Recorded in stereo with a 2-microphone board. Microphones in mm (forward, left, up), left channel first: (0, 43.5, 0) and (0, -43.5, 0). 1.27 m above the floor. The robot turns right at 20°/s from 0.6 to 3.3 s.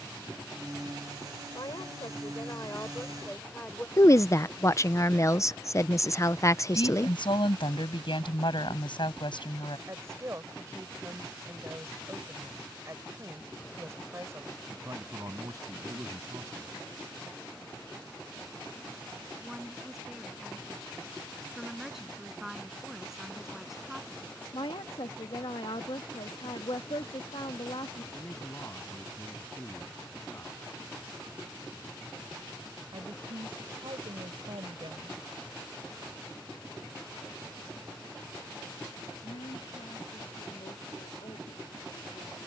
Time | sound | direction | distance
1.5 | a woman speaking | 125° left | ?
4.0 | a woman speaking | 35° left (ahead or behind) | ?
6.7 | a woman speaking | 65° left (ahead or behind) | ?
9.9 | a woman speaking | 30° right (ahead or behind) | ?
14.7 | a man speaking | 40° right (ahead or behind) | ?
19.4 | a woman speaking | 5° right (ahead or behind) | ?
24.5 | a woman speaking | 85° left | ?
28.1 | a man speaking | 30° left (ahead or behind) | ?
32.9 | a woman speaking | 75° right (ahead or behind) | ?
39.2 | a woman speaking | 80° left | ?